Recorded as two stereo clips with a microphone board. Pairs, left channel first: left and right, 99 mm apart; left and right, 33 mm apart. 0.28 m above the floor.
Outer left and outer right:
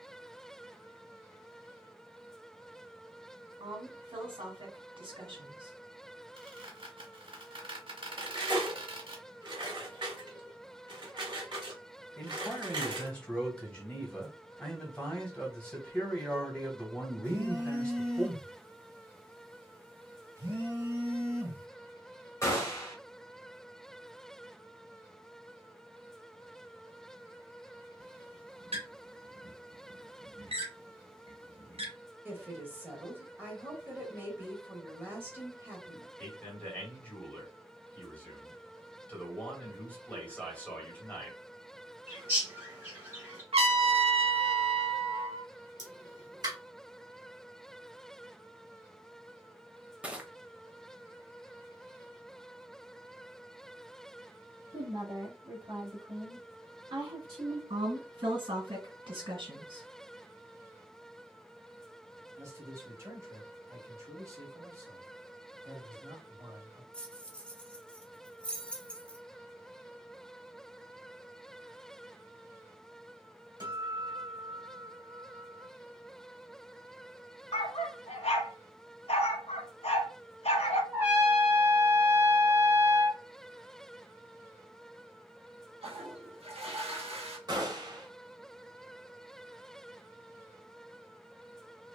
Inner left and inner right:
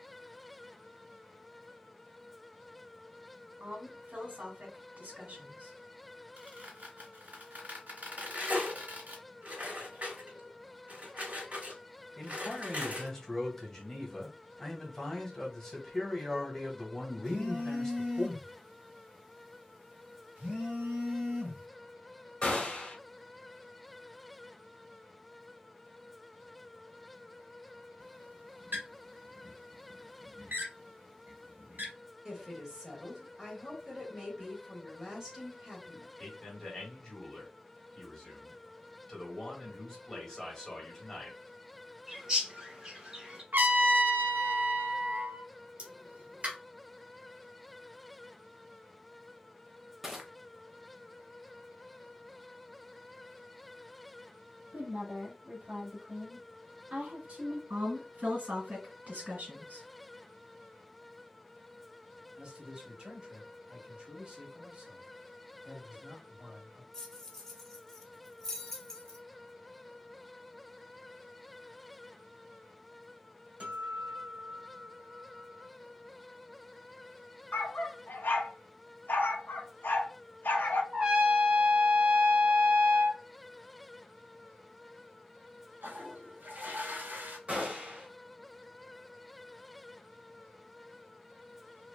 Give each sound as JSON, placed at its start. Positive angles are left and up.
{"t": 3.6, "sound": "a woman speaking", "side_deg": -55, "distance_m": 1.6}
{"t": 6.4, "sound": "a squeak", "side_deg": -55, "distance_m": 1.3}
{"t": 8.2, "sound": "cutlery clinking", "side_deg": -45, "distance_m": 1.2}
{"t": 12.2, "sound": "a man speaking", "side_deg": 10, "distance_m": 1.6}
{"t": 17.2, "sound": "a phone buzzing", "side_deg": -25, "distance_m": 1.9}
{"t": 22.4, "sound": "a gunshot", "side_deg": 30, "distance_m": 1.2}
{"t": 28.0, "sound": "a squeak", "side_deg": -75, "distance_m": 1.4}
{"t": 32.2, "sound": "a woman speaking", "side_deg": -20, "distance_m": 1.1}
{"t": 36.2, "sound": "a man speaking", "side_deg": 15, "distance_m": 1.5}
{"t": 42.1, "sound": "a bird", "side_deg": -20, "distance_m": 1.6}
{"t": 43.5, "sound": "a trumpet", "side_deg": -70, "distance_m": 0.5}
{"t": 45.8, "sound": "a pop", "side_deg": -40, "distance_m": 1.3}
{"t": 50.0, "sound": "crushing", "side_deg": -10, "distance_m": 0.6}
{"t": 54.7, "sound": "a woman speaking", "side_deg": -40, "distance_m": 1.3}
{"t": 57.7, "sound": "a woman speaking", "side_deg": -55, "distance_m": 1.8}
{"t": 62.4, "sound": "a man speaking", "side_deg": -25, "distance_m": 1.2}
{"t": 66.9, "sound": "keys jangling", "side_deg": 10, "distance_m": 0.7}
{"t": 73.6, "sound": "a guitar", "side_deg": -35, "distance_m": 1.8}
{"t": 77.5, "sound": "a dog barking", "side_deg": 80, "distance_m": 0.5}
{"t": 80.9, "sound": "a trumpet", "side_deg": -20, "distance_m": 1.0}
{"t": 85.8, "sound": "a toilet flushing", "side_deg": -90, "distance_m": 1.0}
{"t": 87.5, "sound": "a gunshot", "side_deg": -40, "distance_m": 1.0}